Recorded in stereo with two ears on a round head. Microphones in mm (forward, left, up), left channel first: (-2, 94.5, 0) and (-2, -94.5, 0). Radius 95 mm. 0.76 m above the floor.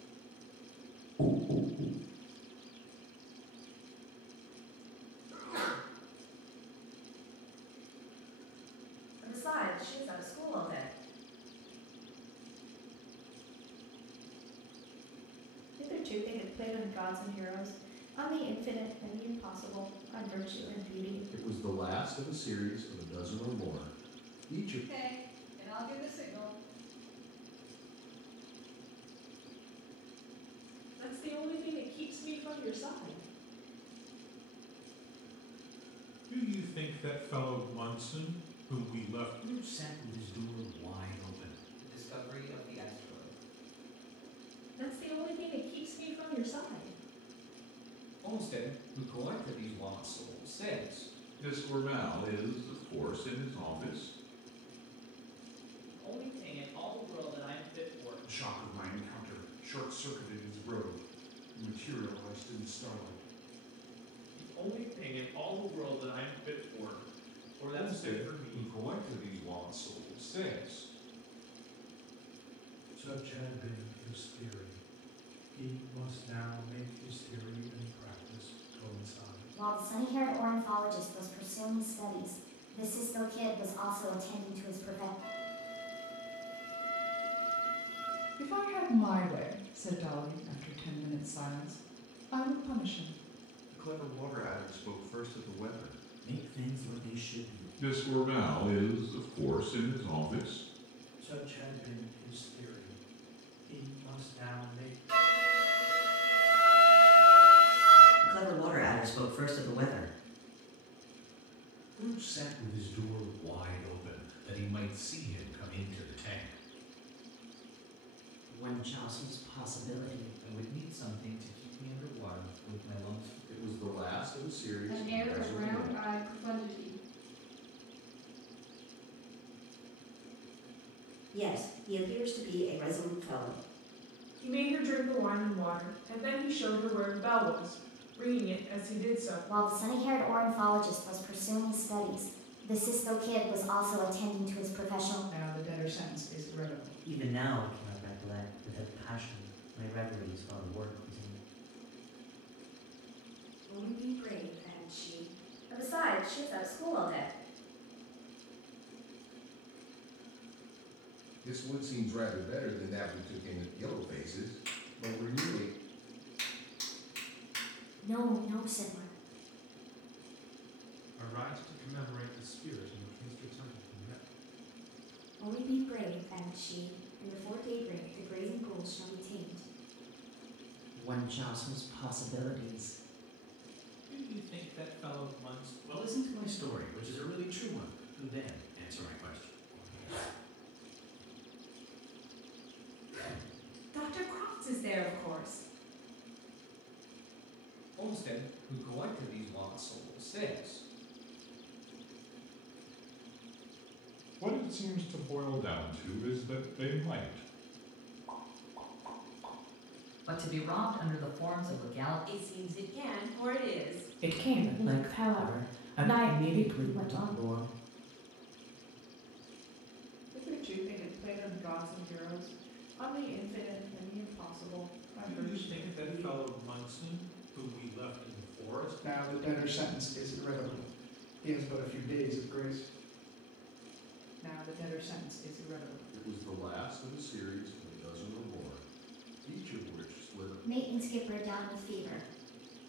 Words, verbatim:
Besides, she's out of school all day. Hitherto they had played on gods and heroes, on the infinite and the impossible, on virtue and beauty. It was the last of a series of a dozen or more. Each of... Okay, and I'll give the signal. That's the only thing that keeps me from your side. Do you think that fellow Munson, whom we left... Who sat with his door wide open? The discovery of the asteroid. That's the only thing that keeps me from your side. Olmsted, who collected these lost souls, says... Miss Gormel is, of course, in his office. The only thing in all the world that I'm fit for. The shock of my encounter short-circuited his robe and materialized in starlight. The only thing in all the world that I'm fit for, or that's fit for me, who collected these lost souls, says... Such had been his theory. He must now make his theory and practice coincide. While the sunny-haired ornithologist was pursuing his studies, the Cisco Kid was also attending to his profession. If I had my way, said Dolly after ten minutes' silence, I would punish him. The clever water adder spoke first of the weather. Make things what they should be. Miss Gormel is, of course, in his office. Such had been his theory. He must now make... The clever water adder spoke first of the weather. Bruce sat with his door wide open, that he might see him come into the tank. One jostles possibility. I would need something to keep me underwater with my lungs. It was the last of a series. An air of round-eyed profundity. Yes, he appears to be a resolute fellow. He made her drink the wine and water, and then he showed her where the bell was, ringing it as he did so. While the sunny-haired ornithologist was pursuing his studies, the Cisco Kid was also attending to his professional... Now the debtor's sentence is irrevocable. Even now, I cannot recollect with that passion my reveries while the work was in. Only be brave, hadn't she? And besides, she was out of school all day. This wood seems rather better than that we took in at Yellow Faces, but we're nearly... No, no, Sidler. A rite to commemorate the spirit in which Mister Templeton met. Only be brave, hadn't she, and before daybreak the grazing ghouls shall be tamed. One jostles possibilities. Who do you think that fellow once... Well, listen to my story, which is a really true one. Who then? Answer my question. Doctor Crofts is there, of course. Olmsted, who collected these lost souls, says... What it seems to boil down to is that they might. But to be robbed under the forms of legality... It seems it can, or it is. It can, like power, and I immediately went on board. Hitherto they had played on gods and heroes, on the infinite and the impossible. Do you think that fellow Munson, whom we left in the forest? Now the debtor's sentence is irrevocable. He has but a few days of grace. Now the debtor's sentence is irrevocable. It was the last of a series of a dozen or more, each of which split up. Mate and Skipper down with fever.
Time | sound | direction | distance
1.2 | knocking | 50° left (ahead or behind) | 1.0 m
5.3 | a sneeze | 10° right (ahead or behind) | 0.7 m
9.2 | a woman speaking | 50° left (ahead or behind) | 1.1 m
15.8 | a woman speaking | 35° right (ahead or behind) | 0.5 m
21.3 | a man speaking | 20° left (ahead or behind) | 0.5 m
24.9 | a woman speaking | 5° right (ahead or behind) | 0.7 m
31.0 | a woman speaking | 20° left (ahead or behind) | 1.2 m
36.3 | a man speaking | 25° left (ahead or behind) | 0.7 m
39.4 | a man speaking | 10° right (ahead or behind) | 0.7 m
41.8 | a man speaking | centre (ahead or behind) | 1.3 m
44.8 | a woman speaking | 35° left (ahead or behind) | 1.3 m
48.2 | a man speaking | 35° left (ahead or behind) | 0.7 m
51.4 | a man speaking | centre (ahead or behind) | 0.9 m
55.8 | a man speaking | 15° right (ahead or behind) | 1.4 m
58.2 | a man speaking | 35° left (ahead or behind) | 0.8 m
64.3 | a man speaking | 25° right (ahead or behind) | 1.1 m
67.7 | a man speaking | 5° left (ahead or behind) | 1.0 m
73.0 | a man speaking | 50° right (ahead or behind) | 1.1 m
79.5 | a woman speaking | 10° left (ahead or behind) | 1.3 m
85.2 | a flute | 10° left (ahead or behind) | 0.8 m
88.4 | a woman speaking | 30° left (ahead or behind) | 0.6 m
93.7 | a man speaking | 40° left (ahead or behind) | 0.5 m
96.2 | a man speaking | 55° left (ahead or behind) | 1.0 m
97.8 | a man speaking | 45° left (ahead or behind) | 1.3 m
101.2 | a man speaking | 35° right (ahead or behind) | 1.1 m
105.1 | a flute | 45° right (ahead or behind) | 0.6 m
108.2 | a man speaking | 55° left (ahead or behind) | 0.8 m
112.0 | a man speaking | 50° left (ahead or behind) | 1.7 m
118.5 | a woman speaking | 45° left (ahead or behind) | 1.7 m
120.4 | a man speaking | 50° left (ahead or behind) | 0.9 m
123.5 | a man speaking | 15° right (ahead or behind) | 1.5 m
124.9 | a woman speaking | 20° left (ahead or behind) | 0.7 m
131.3 | a woman speaking | 5° right (ahead or behind) | 1.4 m
134.4 | a woman speaking | 30° left (ahead or behind) | 1.4 m
139.5 | a woman speaking | 10° right (ahead or behind) | 0.6 m
145.3 | a man speaking | 15° left (ahead or behind) | 0.9 m
147.1 | a man speaking | 10° right (ahead or behind) | 1.7 m
153.7 | a woman speaking | 40° left (ahead or behind) | 1.1 m
155.7 | a woman speaking | 55° left (ahead or behind) | 1.5 m
161.4 | a man speaking | 10° left (ahead or behind) | 0.6 m
164.7 | a clap | 45° left (ahead or behind) | 1.4 m
168.0 | a woman speaking | 10° left (ahead or behind) | 0.6 m
171.2 | a man speaking | 45° left (ahead or behind) | 1.8 m
175.4 | a woman speaking | 30° left (ahead or behind) | 1.2 m
181.0 | a woman speaking | 25° right (ahead or behind) | 0.5 m
184.1 | a man speaking | 5° left (ahead or behind) | 1.0 m
185.8 | a man speaking | 20° right (ahead or behind) | 0.8 m
189.7 | a zipper | 45° left (ahead or behind) | 0.8 m
193.9 | a woman speaking | 50° right (ahead or behind) | 0.9 m
198.0 | a man speaking | 45° left (ahead or behind) | 0.6 m
204.4 | a man speaking | 5° right (ahead or behind) | 0.5 m
208.3 | a pop | centre (ahead or behind) | 1.3 m
210.3 | a man speaking | 60° left (ahead or behind) | 1.1 m
212.3 | a woman speaking | 5° right (ahead or behind) | 1.5 m
214.2 | a woman speaking | 30° right (ahead or behind) | 0.5 m
220.3 | a woman speaking | 10° right (ahead or behind) | 0.6 m
225.3 | a man speaking | 10° left (ahead or behind) | 1.3 m
229.0 | a man speaking | 30° left (ahead or behind) | 1.1 m
234.4 | a man speaking | 10° left (ahead or behind) | 0.6 m
236.1 | a man speaking | 20° right (ahead or behind) | 0.5 m
240.6 | a woman speaking | 40° left (ahead or behind) | 1.2 m